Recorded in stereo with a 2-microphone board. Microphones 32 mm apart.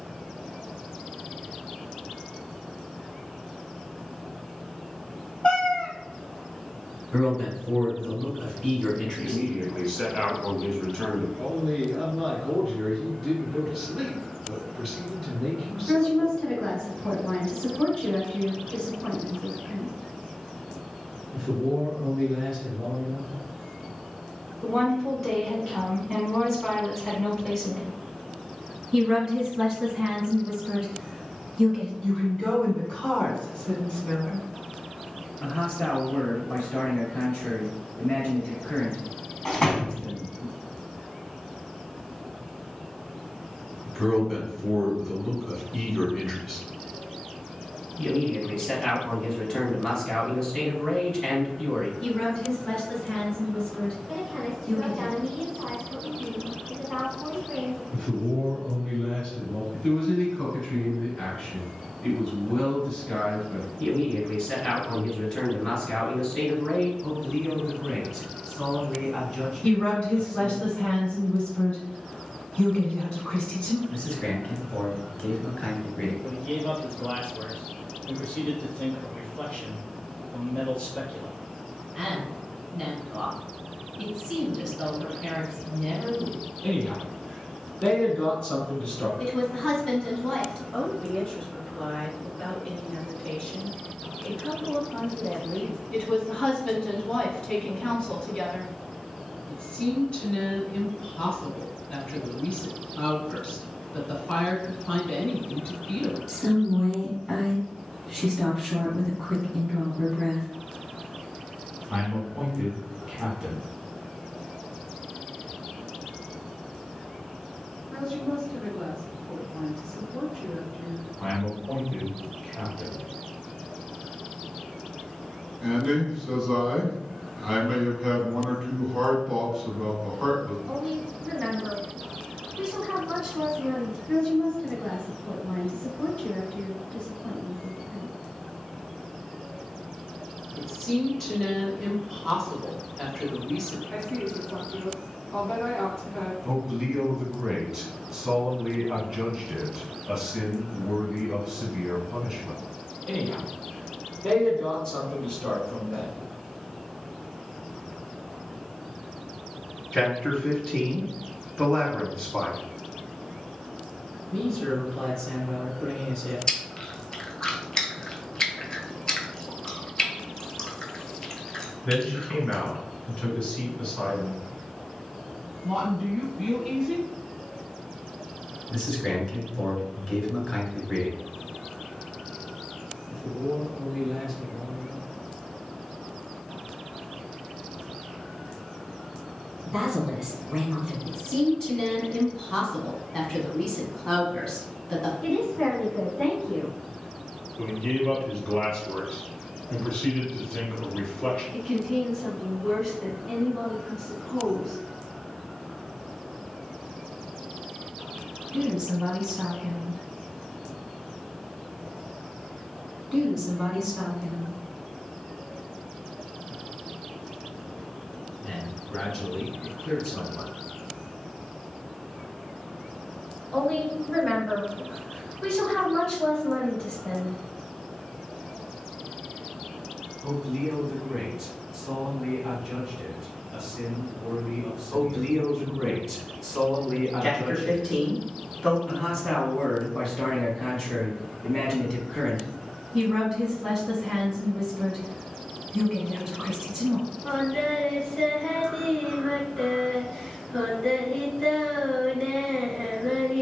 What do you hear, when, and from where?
5.4 s a cat meowing: 40° left (ahead or behind), 1.2 m
7.1 s a man speaking: 30° left (ahead or behind), 1.8 m
9.2 s a man speaking: 20° left (ahead or behind), 1.3 m
11.4 s a man speaking: centre (ahead or behind), 1.6 m
15.9 s a woman speaking: 35° left (ahead or behind), 1.6 m
21.3 s a man speaking: 5° right (ahead or behind), 1.5 m
24.6 s a woman speaking: 10° left (ahead or behind), 1.3 m
28.9 s a woman speaking: 20° right (ahead or behind), 1.1 m
32.0 s a woman speaking: 20° left (ahead or behind), 1.9 m
35.4 s a man speaking: 40° left (ahead or behind), 1.3 m
39.5 s a door slam: 20° left (ahead or behind), 0.7 m
43.9 s a man speaking: 5° left (ahead or behind), 1.8 m
48.0 s a man speaking: 20° left (ahead or behind), 1.0 m
52.0 s a woman speaking: 30° left (ahead or behind), 1.9 m
54.1 s a woman speaking: 10° right (ahead or behind), 1.7 m
57.9 s a man speaking: 35° left (ahead or behind), 2.0 m
59.7 s a man speaking: 35° left (ahead or behind), 1.8 m
63.8 s a man speaking: 15° left (ahead or behind), 1.7 m
67.0 s a man speaking: 5° left (ahead or behind), 1.3 m
69.6 s a woman speaking: 40° left (ahead or behind), 1.5 m
73.9 s a man speaking: 35° left (ahead or behind), 1.7 m
76.2 s a man speaking: 30° left (ahead or behind), 1.3 m
82.0 s a woman speaking: 5° right (ahead or behind), 1.4 m
86.6 s a man speaking: 35° left (ahead or behind), 1.9 m
89.2 s a woman speaking: 25° left (ahead or behind), 1.1 m
90.7 s a woman speaking: 25° left (ahead or behind), 1.6 m
95.9 s a woman speaking: 30° left (ahead or behind), 1.3 m
99.5 s a woman speaking: 40° left (ahead or behind), 1.6 m
106.3 s a woman speaking: centre (ahead or behind), 1.7 m
111.9 s a man speaking: 15° right (ahead or behind), 1.0 m
117.9 s a woman speaking: 10° left (ahead or behind), 1.3 m
121.2 s a man speaking: 10° left (ahead or behind), 1.0 m
125.6 s a man speaking: 5° right (ahead or behind), 1.0 m
130.7 s a woman speaking: 25° right (ahead or behind), 1.0 m
134.1 s a woman speaking: 35° left (ahead or behind), 1.9 m
140.6 s a woman speaking: 10° left (ahead or behind), 1.1 m
143.9 s a woman speaking: 30° left (ahead or behind), 1.4 m
146.4 s a man speaking: 10° right (ahead or behind), 1.3 m
153.1 s a man speaking: 25° left (ahead or behind), 1.1 m
159.9 s a man speaking: 20° left (ahead or behind), 2.0 m
164.3 s a man speaking: 20° left (ahead or behind), 2.0 m
166.5 s chewing: 25° left (ahead or behind), 0.5 m
171.8 s a man speaking: 30° left (ahead or behind), 1.9 m
175.6 s a woman speaking: 20° right (ahead or behind), 1.5 m
178.7 s a man speaking: 10° left (ahead or behind), 1.4 m
183.1 s a man speaking: 5° right (ahead or behind), 1.1 m
189.6 s a woman speaking: 15° right (ahead or behind), 1.5 m
191.1 s a woman speaking: 25° left (ahead or behind), 1.2 m
195.2 s a woman speaking: 35° left (ahead or behind), 1.8 m
197.6 s a man speaking: 30° left (ahead or behind), 1.5 m
201.5 s a woman speaking: centre (ahead or behind), 1.6 m
208.5 s a woman speaking: 20° right (ahead or behind), 1.0 m
213.1 s a woman speaking: 5° right (ahead or behind), 1.2 m
218.4 s a man speaking: 10° left (ahead or behind), 1.4 m
223.5 s a woman speaking: 35° left (ahead or behind), 1.8 m
230.2 s a man speaking: 20° right (ahead or behind), 1.4 m
234.9 s a man speaking: 5° left (ahead or behind), 1.1 m
237.2 s a man speaking: centre (ahead or behind), 1.1 m
238.9 s a man speaking: 20° left (ahead or behind), 1.1 m
242.9 s a woman speaking: 20° right (ahead or behind), 1.3 m
247.2 s singing: 25° left (ahead or behind), 1.2 m